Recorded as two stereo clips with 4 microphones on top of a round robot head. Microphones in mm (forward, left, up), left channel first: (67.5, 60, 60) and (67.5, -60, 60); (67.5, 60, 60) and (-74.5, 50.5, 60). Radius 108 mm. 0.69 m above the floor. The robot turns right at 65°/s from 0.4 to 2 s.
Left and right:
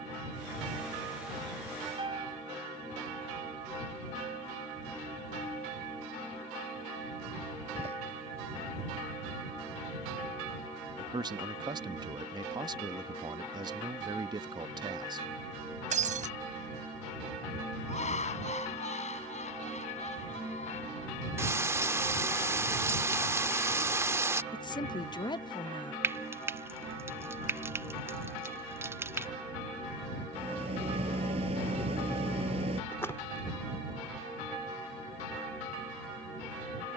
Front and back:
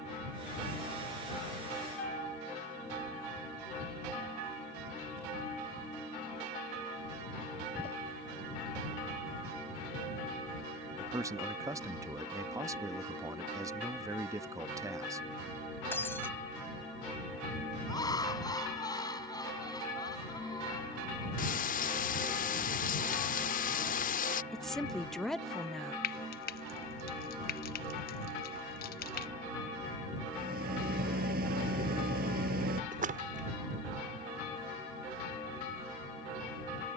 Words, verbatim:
A person unaccustomed to it may possibly look upon it as no very difficult task. It's simply dreadful now.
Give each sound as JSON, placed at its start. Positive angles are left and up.
{"t": 2.0, "sound": "a piano", "azimuth_deg": -45}
{"t": 7.8, "sound": "a door slam", "azimuth_deg": -55}
{"t": 11.0, "sound": "a man speaking", "azimuth_deg": -120}
{"t": 15.9, "sound": "breaking glass", "azimuth_deg": -75}
{"t": 17.9, "sound": "laughter", "azimuth_deg": 65}
{"t": 21.4, "sound": "frying", "azimuth_deg": -20}
{"t": 24.5, "sound": "a woman speaking", "azimuth_deg": 90}
{"t": 26.0, "sound": "frying", "azimuth_deg": -20}
{"t": 30.3, "sound": "a rattle", "azimuth_deg": -145}
{"t": 32.9, "sound": "a splash", "azimuth_deg": 165}